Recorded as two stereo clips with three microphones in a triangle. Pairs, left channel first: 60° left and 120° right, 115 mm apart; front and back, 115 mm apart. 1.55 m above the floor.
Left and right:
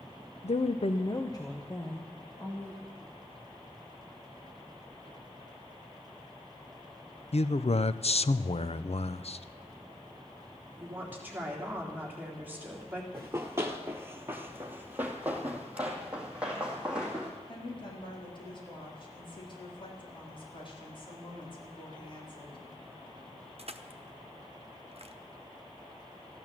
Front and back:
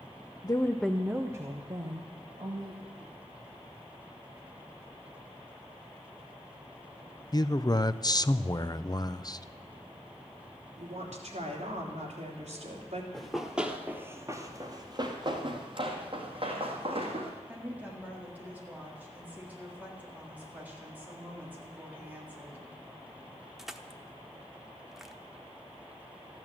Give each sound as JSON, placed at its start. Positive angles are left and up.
{"t": 0.4, "sound": "a woman speaking", "azimuth_deg": 55, "distance_m": 0.7}
{"t": 7.3, "sound": "a man speaking", "azimuth_deg": 55, "distance_m": 0.5}
{"t": 10.8, "sound": "a woman speaking", "azimuth_deg": 165, "distance_m": 3.5}
{"t": 13.1, "sound": "running footsteps", "azimuth_deg": -80, "distance_m": 1.7}
{"t": 17.5, "sound": "a woman speaking", "azimuth_deg": 105, "distance_m": 4.0}
{"t": 23.6, "sound": "crushing", "azimuth_deg": -95, "distance_m": 0.9}